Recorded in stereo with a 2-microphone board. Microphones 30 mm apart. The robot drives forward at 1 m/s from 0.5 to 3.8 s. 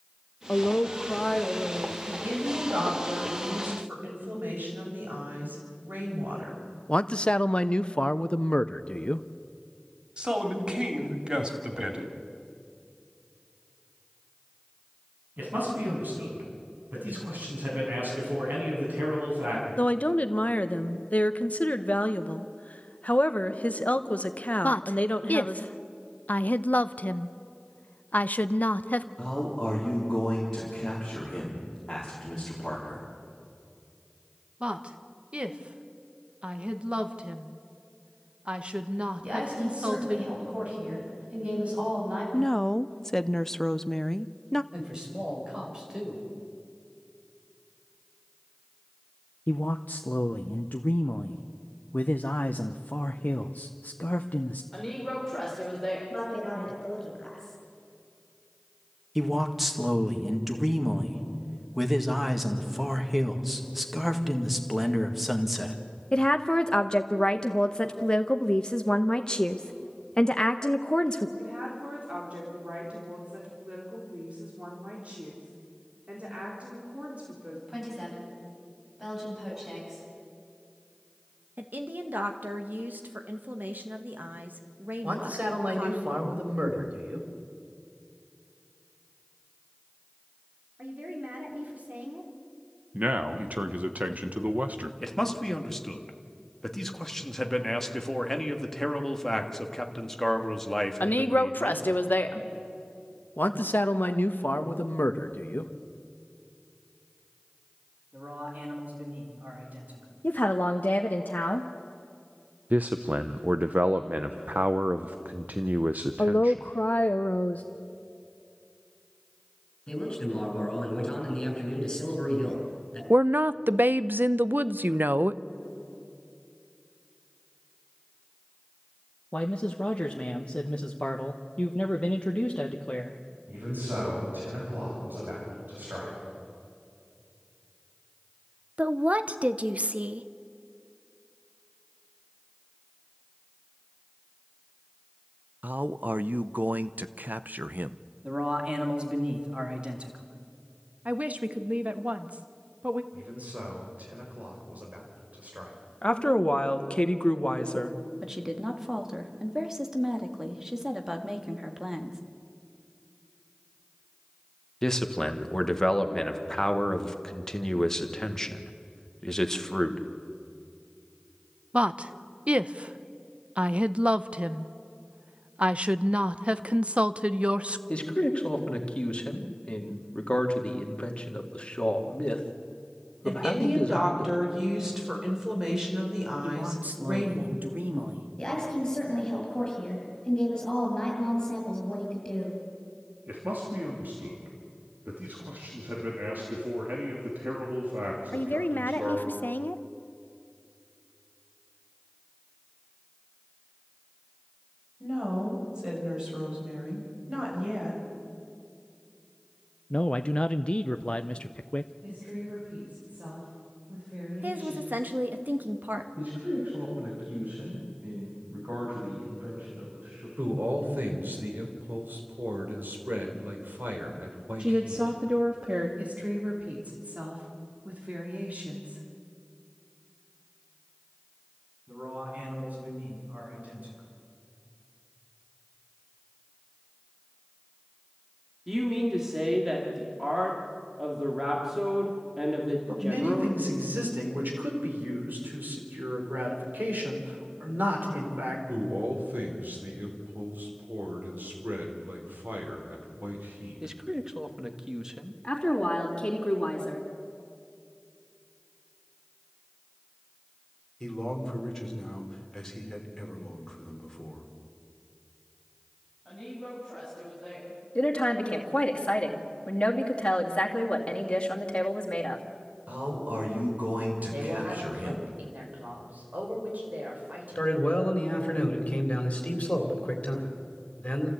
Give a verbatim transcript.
A low cry arose. Indian doctor used for inflammation of the eyes, rainwater. Want to saddle my new farm with a murder, do you? Solomon Kane, gasped the bandit. It must be understood that these questions have been asked before any of the terrible facts. Though I don't admire them, they are considered valuable. However, his elk was a cow, but and they don't have if a... I had loved him, I should not have... How are you going to capture him? Asked Mister Parker. But if I had loved him, I should not the have consulted... The held court here and gave us all night... No, said Nurse Rosemary. Not... And for small cops, too. He walked slowly and dreamily, with his eyes on the far hills, scarfed in the... A Negro trusser was there. Nothing on it, the little class. He walked slowly and dreamily, with his eyes on the far hills, scarfed in the splendor of sunset. It had for its object the right to hold such political beliefs as one might choose, and to act in accordance with... It had for its object the right to hold such political beliefs as one might choose, and to act in accordance with those... twenty-seven. Belgian poached eggs. An Indian doctor used for inflammation of the eyes, rainwater... Want to saddle my new farm with a murder, do you? Are you very mad at me for saying it? Now he turned his attention to the Western. It must be understood that these questions had been asked before any of the terrible facts of Captain Scarborough's life... A Negro trustee was there. Want to saddle my new farm with a murder, do you? The raw animals beneath are identical. You've had a long day of it in town. Discipline or development of power of continuous attention. A low cry arose. They lunched in Marlborough and went on in the afternoon to Silvery Hill. That We're not the babes in the woods, you know. Why, Missus Rogers, ma'am, said Missus Bartle. You've never been introduced, I declare. Even so, ten o'clock was about to strike. But what did you see? How are you going to capture him? The raw animals beneath are identical. I wish we could leave at once, but we... Even so, ten o'clock was about to strike. After a while, Katie grew wiser. But she did not falter, and very systematically she set about making her plans. Discipline, or development of power of continuous attention, is its fruit. But if I had loved him, I should not have consulted your... His critics often accuse him, in regard to the invention of the Shaw myth, of an Indian doctor used for inflammation of the eyes, rainbow dreamily. The Ice King certainly held court here, and gave us all night-long samples of what he could do. It must be understood that these questions had been asked before any of the terrible facts... Are you very mad at me for saying it? No, said Nurse Rosemary. Not yet. No, I do not indeed, replied Mister Pickwick. History repeats itself with variation. His was essentially a thinking part. His critics often accuse him, in regard to the invention of the sugar. Through all things the impulse poured and spread like fire at white. She had sought the door of Parrot. History repeats itself with variations. The raw animals beneath are identical. Do you mean to say that the art of the rhapsode and of the general... Many things existing which could be used to secure gratification are not, in fact... Through all things the impulse poured and spread like fire at white heat. His critics often accuse him. After a while, Katie grew wiser. He longed for riches now as he had ever longed for them before. A Negro trustee was there. Dinner time became quite exciting, when nobody could tell exactly what any dish on the table was made of. How are you going to they capture him? In their claws, over which they are fighting. Started well in the afternoon and came down a steep slope in quick time. Then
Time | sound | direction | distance
0.5 | a woman speaking | 35° left (ahead or behind) | 0.9 m
2.1 | a woman speaking | 70° right (ahead or behind) | 7 m
6.9 | a man speaking | 35° left (ahead or behind) | 0.6 m
10.2 | a man speaking | 30° right (ahead or behind) | 3 m
15.4 | a man speaking | 70° right (ahead or behind) | 8.5 m
19.8 | a woman speaking | 45° left (ahead or behind) | 0.9 m
24.6 | a woman speaking | 60° left (ahead or behind) | 0.6 m
29.2 | a man speaking | 10° left (ahead or behind) | 3.5 m
34.6 | a woman speaking | 35° right (ahead or behind) | 1.3 m
39.2 | a woman speaking | 35° right (ahead or behind) | 9.5 m
42.3 | a woman speaking | 15° left (ahead or behind) | 0.5 m
44.7 | a man speaking | 20° right (ahead or behind) | 5.5 m
49.5 | a man speaking | 60° left (ahead or behind) | 0.7 m
54.7 | a woman speaking | 10° left (ahead or behind) | 3.5 m
56.1 | a woman speaking | 25° left (ahead or behind) | 7.5 m
59.1 | a man speaking | 5° right (ahead or behind) | 1.8 m
66.1 | a woman speaking | 25° left (ahead or behind) | 0.7 m
71.4 | a woman speaking | 40° right (ahead or behind) | 3.5 m
77.7 | a woman speaking | 5° right (ahead or behind) | 9 m
81.6 | a woman speaking | 70° right (ahead or behind) | 1.7 m
85.0 | a man speaking | 55° right (ahead or behind) | 3.5 m
90.8 | a woman speaking | 55° right (ahead or behind) | 4 m
92.9 | a man speaking | 50° right (ahead or behind) | 1.3 m
95.0 | a man speaking | 10° left (ahead or behind) | 1.6 m
101.0 | a woman speaking | 70° left (ahead or behind) | 1.2 m
103.4 | a man speaking | 85° left | 1.0 m
108.1 | a man speaking | 75° right (ahead or behind) | 4 m
110.2 | a woman speaking | 65° left (ahead or behind) | 1.0 m
112.7 | a man speaking | 55° right (ahead or behind) | 0.6 m
116.2 | a woman speaking | 55° left (ahead or behind) | 0.5 m
119.9 | a man speaking | 25° left (ahead or behind) | 7 m
123.1 | a woman speaking | 80° right | 0.5 m
129.3 | a man speaking | 30° left (ahead or behind) | 1.0 m
133.5 | a man speaking | 85° right | 8 m
138.8 | a woman speaking | 45° right (ahead or behind) | 0.8 m
145.6 | a man speaking | 60° right (ahead or behind) | 0.5 m
148.2 | a man speaking | 35° right (ahead or behind) | 2.5 m
151.1 | a woman speaking | 50° right (ahead or behind) | 1.1 m
153.1 | a man speaking | 50° right (ahead or behind) | 5.5 m
156.0 | a woman speaking | 30° left (ahead or behind) | 1.2 m
158.2 | a woman speaking | 15° right (ahead or behind) | 1.7 m
164.8 | a man speaking | 15° left (ahead or behind) | 1.4 m
171.7 | a woman speaking | 35° right (ahead or behind) | 0.6 m
177.9 | a man speaking | 35° left (ahead or behind) | 2.0 m
183.2 | a woman speaking | 15° right (ahead or behind) | 4 m
186.4 | a man speaking | 60° right (ahead or behind) | 2 m
188.4 | a woman speaking | 25° left (ahead or behind) | 8 m
193.3 | a man speaking | 70° right (ahead or behind) | 3 m
198.3 | a woman speaking | 75° left (ahead or behind) | 0.8 m
205.0 | a woman speaking | 25° right (ahead or behind) | 6.5 m
209.9 | a man speaking | 35° left (ahead or behind) | 0.5 m
212.0 | a woman speaking | 55° right (ahead or behind) | 6 m
214.4 | a woman speaking | 70° right (ahead or behind) | 1.6 m
216.2 | a man speaking | 85° right | 6 m
220.4 | a man speaking | 80° right | 3.5 m
224.6 | a woman speaking | 50° right (ahead or behind) | 1.6 m
226.0 | a woman speaking | 50° right (ahead or behind) | 3 m
231.9 | a man speaking | 55° right (ahead or behind) | 9 m
238.7 | a man speaking | 10° right (ahead or behind) | 2.5 m
242.9 | a man speaking | 80° right | 4 m
248.7 | a man speaking | 75° right (ahead or behind) | 4.5 m
253.8 | a man speaking | 20° right (ahead or behind) | 1.5 m
255.4 | a woman speaking | 20° left (ahead or behind) | 3 m
261.0 | a man speaking | 15° left (ahead or behind) | 3.5 m
266.2 | a woman speaking | 10° right (ahead or behind) | 7 m
267.9 | a woman speaking | 35° left (ahead or behind) | 2.5 m
272.9 | a man speaking | 55° right (ahead or behind) | 5 m
274.3 | a man speaking | 60° right (ahead or behind) | 5.5 m
277.6 | a man speaking | 45° left (ahead or behind) | 3.5 m